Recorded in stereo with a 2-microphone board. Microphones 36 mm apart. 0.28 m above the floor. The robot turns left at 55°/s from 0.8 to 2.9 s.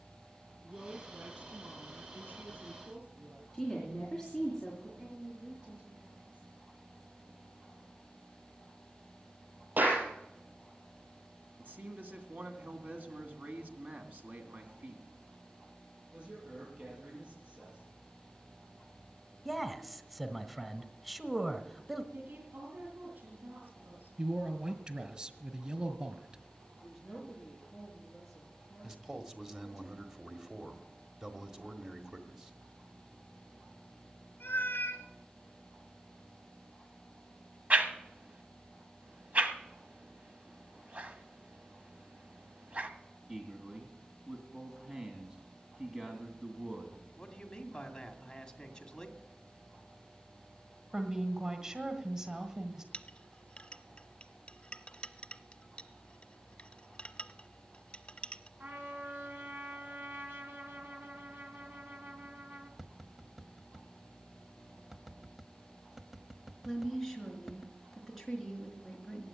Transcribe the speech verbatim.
She had never seen so put any root into your eyes. It seemed as if one of Helbesmer's raised maps lay at my feet. Was your herb gathering a success? Yes, said my friend. Sure. We'll... They gave all their abortions in hospitals. He wore a white dress with a yellow bonnet. There's nobody at home who looks like... His pulse was then one hundred forty-four, double its ordinary quickness. Eagerly, with both hands, he gathered the wood. What do you mean by that? I asked anxiously. From being quite sure of himself and his... Let me assure you that the treaty with Great Britain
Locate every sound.
0.6 s a woman speaking: 15° right, 3 m; by 3.4 s 130° right, 3 m
3.5 s a woman speaking: 10° left (ahead or behind), 3.5 m
5.0 s a woman speaking: 35° right (ahead or behind), 4.5 m
9.8 s a clap: 55° right (ahead or behind), 4.5 m
11.6 s a man speaking: 50° right (ahead or behind), 2 m
16.1 s a man speaking: 30° right (ahead or behind), 6 m
19.4 s a man speaking: 5° right (ahead or behind), 1.1 m
22.1 s a woman speaking: 65° right (ahead or behind), 7 m
24.2 s a man speaking: 25° right (ahead or behind), 1.6 m
26.7 s a woman speaking: centre (ahead or behind), 9.5 m
28.8 s a man speaking: 20° right (ahead or behind), 1.5 m
34.4 s a cat meowing: 75° left (ahead or behind), 1.5 m
37.7 s a whoosh: 40° right (ahead or behind), 1.3 m
43.3 s a man speaking: 20° right (ahead or behind), 1.8 m
47.2 s a man speaking: 20° left (ahead or behind), 2 m
50.9 s a woman speaking: 20° right (ahead or behind), 1.5 m
52.9 s a clink: 30° left (ahead or behind), 0.7 m
58.6 s a trumpet: 60° right (ahead or behind), 2 m
62.8 s tapping: 5° right (ahead or behind), 0.6 m
66.7 s a woman speaking: centre (ahead or behind), 4 m